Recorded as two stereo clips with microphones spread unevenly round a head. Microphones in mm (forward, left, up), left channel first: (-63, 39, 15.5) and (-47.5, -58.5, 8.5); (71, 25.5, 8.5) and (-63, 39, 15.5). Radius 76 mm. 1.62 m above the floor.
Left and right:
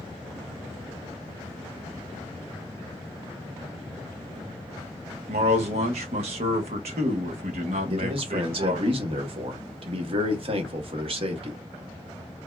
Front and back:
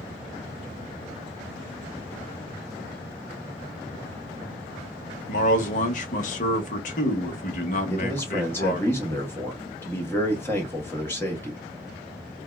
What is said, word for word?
Tomorrow's lunch must serve for two if we do not make big progress. His friends had reason, therefore, to be very thankful for their safety.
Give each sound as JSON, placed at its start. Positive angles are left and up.
{"t": 5.3, "sound": "a man speaking", "azimuth_deg": -45, "distance_m": 0.8}
{"t": 7.9, "sound": "a man speaking", "azimuth_deg": -80, "distance_m": 0.8}